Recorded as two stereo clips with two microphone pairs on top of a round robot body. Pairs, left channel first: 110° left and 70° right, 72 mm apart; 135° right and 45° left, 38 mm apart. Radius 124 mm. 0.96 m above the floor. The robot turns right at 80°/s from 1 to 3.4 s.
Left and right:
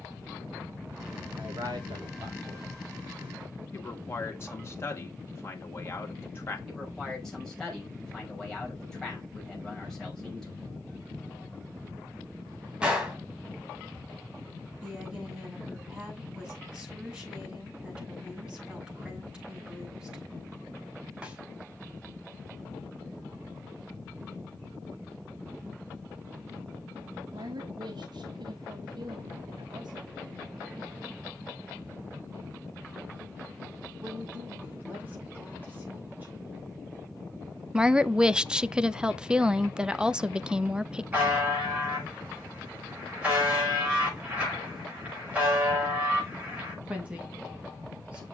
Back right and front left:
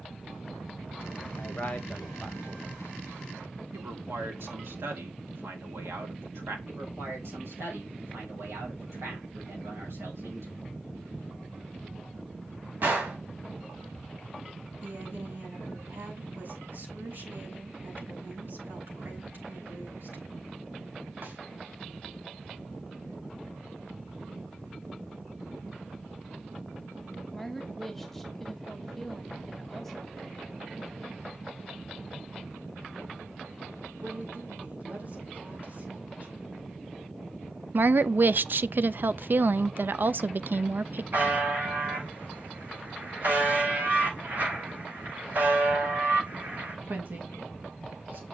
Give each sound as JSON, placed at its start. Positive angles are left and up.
{"t": 1.4, "sound": "a man speaking", "azimuth_deg": -120, "distance_m": 1.7}
{"t": 3.7, "sound": "a man speaking", "azimuth_deg": 65, "distance_m": 2.5}
{"t": 6.7, "sound": "a man speaking", "azimuth_deg": 30, "distance_m": 6.0}
{"t": 12.8, "sound": "a gunshot", "azimuth_deg": 5, "distance_m": 2.0}
{"t": 14.8, "sound": "a woman speaking", "azimuth_deg": 10, "distance_m": 7.0}
{"t": 21.2, "sound": "a snare drum", "azimuth_deg": 10, "distance_m": 2.0}
{"t": 27.3, "sound": "a woman speaking", "azimuth_deg": -50, "distance_m": 1.0}
{"t": 34.0, "sound": "a woman speaking", "azimuth_deg": -5, "distance_m": 5.5}
{"t": 37.7, "sound": "a woman speaking", "azimuth_deg": 20, "distance_m": 0.7}
{"t": 41.1, "sound": "a buzzer", "azimuth_deg": 5, "distance_m": 6.5}
{"t": 46.9, "sound": "a woman speaking", "azimuth_deg": 10, "distance_m": 2.0}